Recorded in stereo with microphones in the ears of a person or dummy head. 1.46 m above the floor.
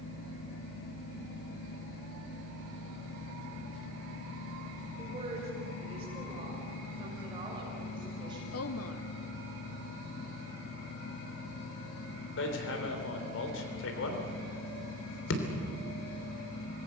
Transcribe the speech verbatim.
The word Islam Kamilala Omar. Bench hammer on mulch. Take one.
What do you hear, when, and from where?
5.0 s a woman speaking: 40° right (ahead or behind), 4.5 m; by 8.4 s 30° right (ahead or behind), 6 m
8.5 s a woman speaking: 80° left, 1.1 m
12.4 s hammering: 70° left (ahead or behind), 3 m